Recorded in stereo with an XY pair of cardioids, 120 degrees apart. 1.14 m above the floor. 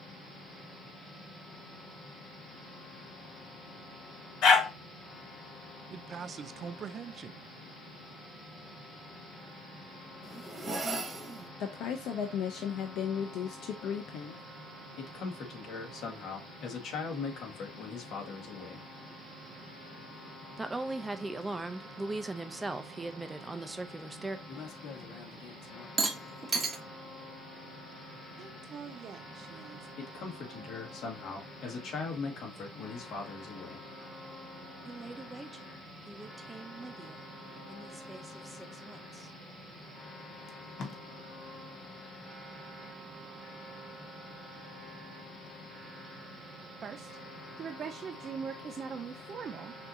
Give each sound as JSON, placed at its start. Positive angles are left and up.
{"t": 4.4, "sound": "a dog barking", "azimuth_deg": 65, "distance_m": 3.5}
{"t": 5.9, "sound": "a man speaking", "azimuth_deg": -45, "distance_m": 0.5}
{"t": 10.2, "sound": "a zipper", "azimuth_deg": -20, "distance_m": 1.4}
{"t": 11.6, "sound": "a woman speaking", "azimuth_deg": 70, "distance_m": 0.7}
{"t": 15.0, "sound": "a man speaking", "azimuth_deg": 60, "distance_m": 1.7}
{"t": 20.6, "sound": "a woman speaking", "azimuth_deg": -15, "distance_m": 0.6}
{"t": 24.5, "sound": "a man speaking", "azimuth_deg": 60, "distance_m": 1.7}
{"t": 26.0, "sound": "a rattle", "azimuth_deg": -25, "distance_m": 1.0}
{"t": 28.4, "sound": "a woman speaking", "azimuth_deg": -50, "distance_m": 1.1}
{"t": 30.0, "sound": "a man speaking", "azimuth_deg": 55, "distance_m": 2.0}
{"t": 34.9, "sound": "a woman speaking", "azimuth_deg": -10, "distance_m": 1.0}
{"t": 40.5, "sound": "tape being pulled", "azimuth_deg": 55, "distance_m": 1.0}
{"t": 46.8, "sound": "a woman speaking", "azimuth_deg": -45, "distance_m": 0.5}